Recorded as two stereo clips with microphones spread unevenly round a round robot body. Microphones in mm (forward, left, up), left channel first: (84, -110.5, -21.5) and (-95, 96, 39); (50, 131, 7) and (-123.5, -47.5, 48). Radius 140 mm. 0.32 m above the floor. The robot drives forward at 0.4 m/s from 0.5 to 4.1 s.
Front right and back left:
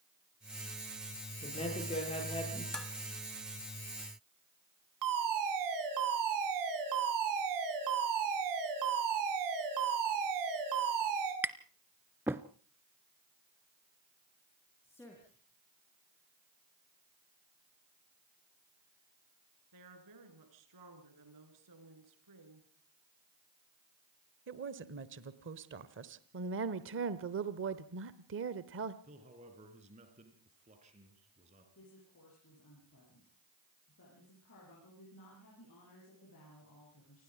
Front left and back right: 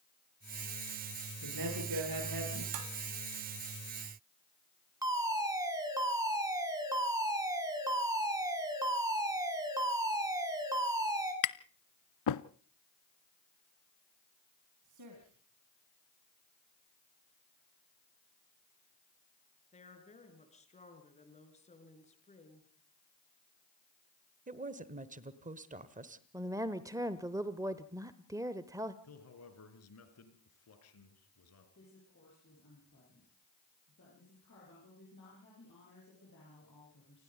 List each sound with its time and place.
1.4 s a woman speaking: 115° right, 7 m; by 2.6 s 120° right, 7.5 m
2.7 s dishes clattering: 135° right, 1.9 m
5.0 s a fire alarm: 145° left, 5.5 m
11.4 s tapping: 50° left, 0.7 m
14.8 s a woman speaking: 125° right, 3.5 m
19.7 s a woman speaking: 105° left, 5.5 m
24.5 s a woman speaking: 170° left, 1.3 m
26.3 s a woman speaking: 145° left, 0.9 m
29.0 s a man speaking: 60° left, 4 m
31.8 s a woman speaking: 5° right, 9.5 m